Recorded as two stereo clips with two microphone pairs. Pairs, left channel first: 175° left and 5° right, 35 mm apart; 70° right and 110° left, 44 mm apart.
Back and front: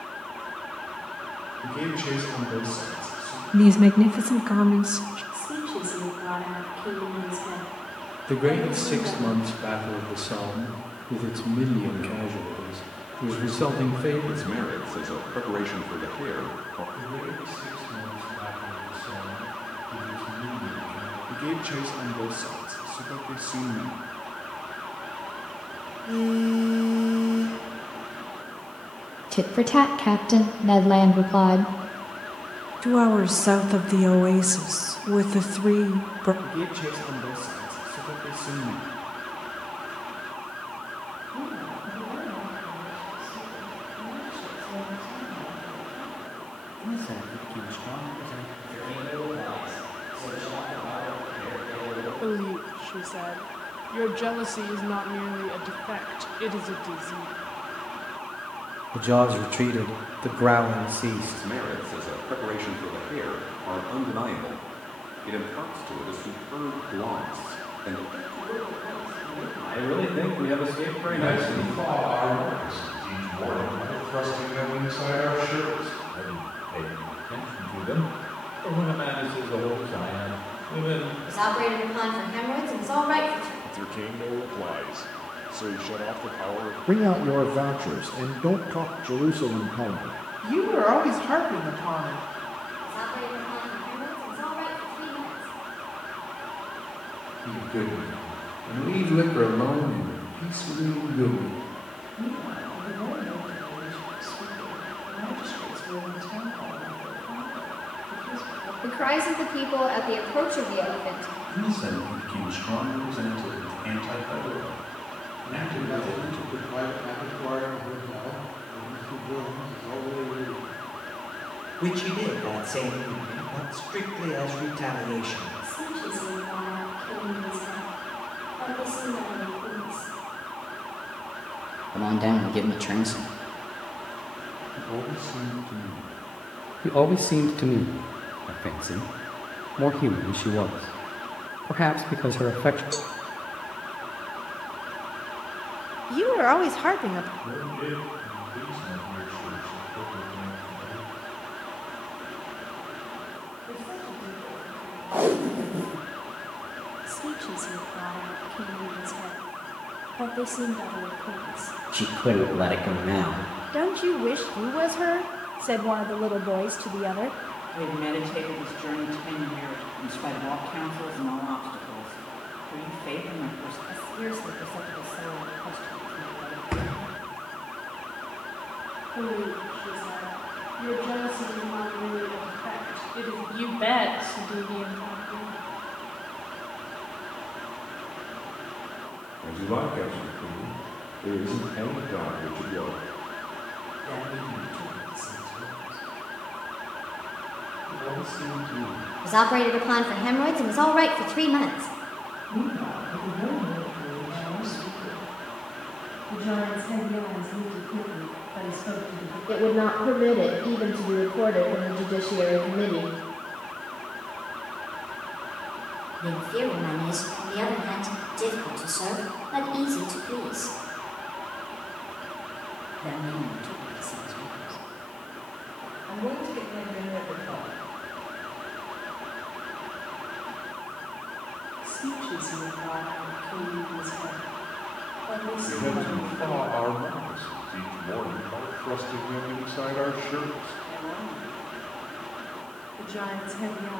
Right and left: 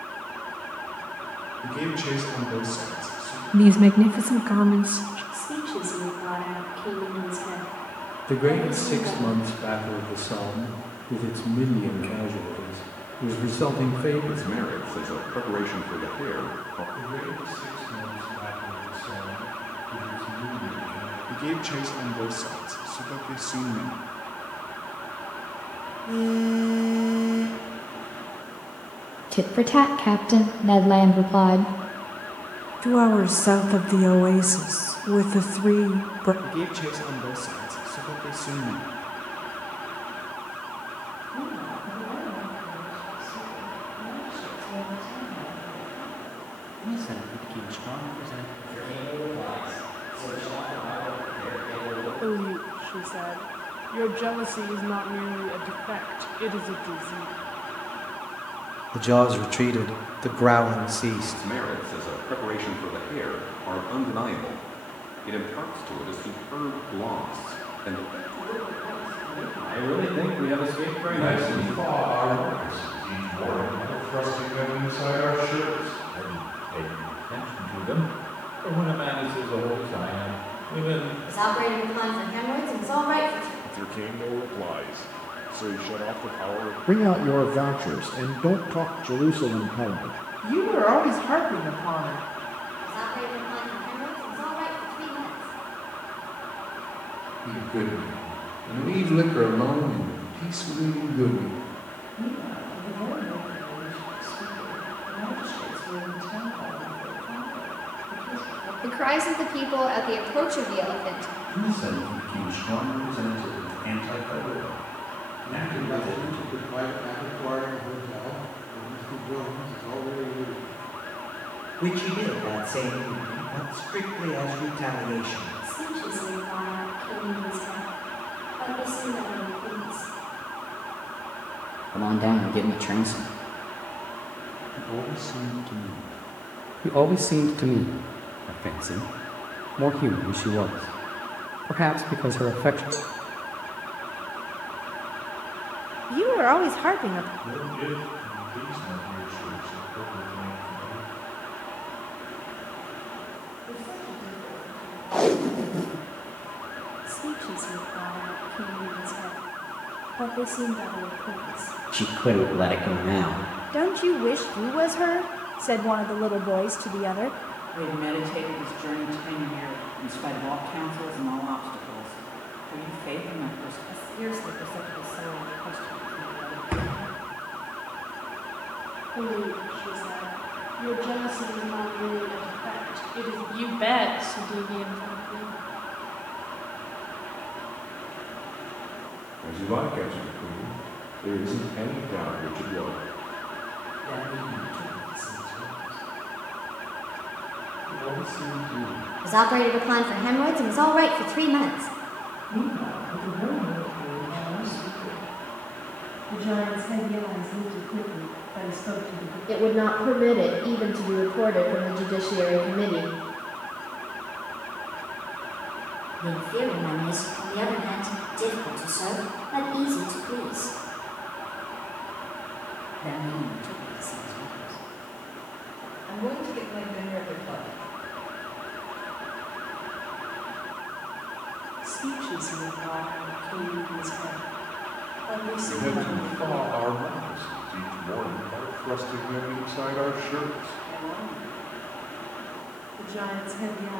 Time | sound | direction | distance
1.6 | a man speaking | 145° right | 4 m
3.5 | a woman speaking | 60° left | 0.8 m
5.3 | a woman speaking | 25° left | 3.5 m
8.3 | a man speaking | 80° right | 1.7 m
14.2 | a man speaking | 90° right | 1.2 m
16.9 | a man speaking | 35° right | 6 m
21.3 | a man speaking | 35° left | 1.4 m
26.1 | a phone buzzing | 75° right | 4.5 m
29.3 | a woman speaking | 125° right | 0.6 m
32.8 | a woman speaking | 90° right | 0.7 m
36.4 | a man speaking | 25° left | 1.0 m
41.3 | a woman speaking | 15° right | 6 m
46.8 | a man speaking | straight behind | 1.9 m
48.6 | a man speaking | 40° right | 5 m
52.2 | a woman speaking | 90° left | 0.7 m
58.9 | a man speaking | 20° left | 0.8 m
61.2 | a man speaking | 15° right | 1.9 m
68.1 | a woman speaking | 40° right | 5 m
69.6 | a man speaking | 145° left | 1.9 m
71.1 | a man speaking | 75° right | 6.5 m
76.0 | a man speaking | 150° left | 3 m
81.3 | a woman speaking | 80° right | 3.5 m
83.6 | a man speaking | 65° left | 1.0 m
86.9 | a man speaking | 25° right | 0.7 m
90.4 | a woman speaking | 85° right | 1.9 m
92.8 | a woman speaking | 175° left | 2.5 m
97.5 | a man speaking | 175° right | 3 m
102.2 | a woman speaking | 85° right | 5 m
108.8 | a woman speaking | 165° right | 2 m
111.5 | a man speaking | 70° right | 4.5 m
115.5 | a man speaking | 130° right | 2 m
121.8 | a man speaking | 110° right | 3 m
125.6 | a woman speaking | 125° right | 6.5 m
131.9 | a man speaking | 100° right | 1.3 m
134.8 | a man speaking | 15° left | 2.0 m
136.8 | a man speaking | 140° left | 0.7 m
142.9 | a cowbell | 90° left | 0.7 m
146.1 | a woman speaking | 95° left | 0.5 m
147.4 | a man speaking | 125° right | 4 m
153.7 | a woman speaking | 35° right | 5 m
155.1 | tape being pulled | straight ahead | 0.5 m
157.1 | a woman speaking | 100° right | 1.6 m
161.9 | a man speaking | 10° right | 1.2 m
163.7 | a woman speaking | 40° right | 0.6 m
167.7 | a woman speaking | 130° left | 1.7 m
173.9 | a woman speaking | 155° left | 2.0 m
176.7 | a thud | 65° left | 2 m
179.2 | a woman speaking | 170° right | 5.5 m
183.5 | a woman speaking | 140° right | 1.9 m
189.4 | a man speaking | 175° right | 1.7 m
194.0 | a man speaking | 20° right | 4 m
197.9 | a man speaking | 115° right | 4.5 m
199.2 | a woman speaking | 105° left | 1.4 m
202.5 | a woman speaking | 105° right | 6 m
204.3 | a woman speaking | 165° left | 5 m
209.5 | a woman speaking | 155° right | 1.3 m
216.2 | a woman speaking | 95° right | 3 m
223.0 | a man speaking | 75° right | 2 m
226.1 | a woman speaking | 15° right | 5 m
231.8 | a woman speaking | 170° right | 3 m
235.7 | a man speaking | 145° left | 1.8 m
240.9 | a woman speaking | 110° left | 1.7 m